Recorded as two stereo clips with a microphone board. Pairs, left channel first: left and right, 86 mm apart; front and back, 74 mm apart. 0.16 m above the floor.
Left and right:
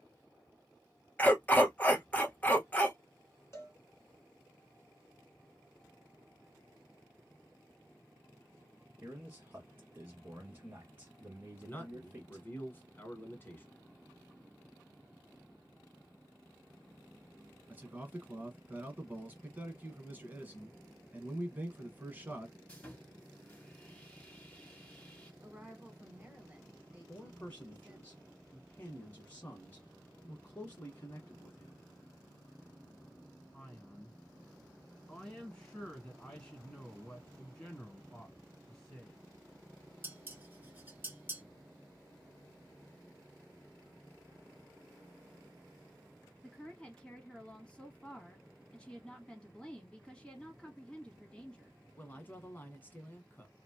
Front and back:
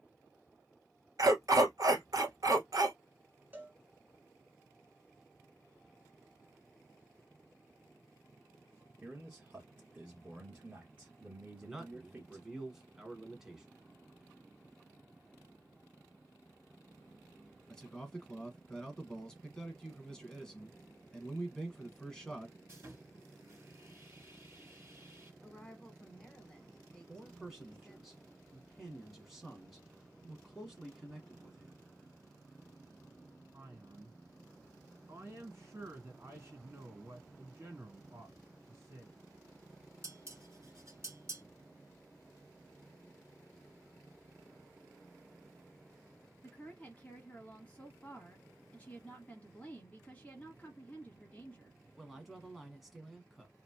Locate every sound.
1.2 s a dog barking: 155° left, 1.0 m
3.5 s a cowbell: 130° left, 1.1 m
9.0 s a man speaking: 130° right, 1.2 m
11.6 s a man speaking: 105° left, 1.1 m
17.7 s a man speaking: 65° right, 1.3 m
22.7 s sawing: 155° left, 1.6 m
25.4 s a woman speaking: 50° right, 1.1 m
27.1 s a man speaking: 90° left, 1.2 m
33.5 s a man speaking: 165° left, 2 m
40.0 s dishes clattering: 150° right, 1.1 m
46.4 s a woman speaking: 35° left, 1.1 m
52.0 s a woman speaking: 95° left, 1.1 m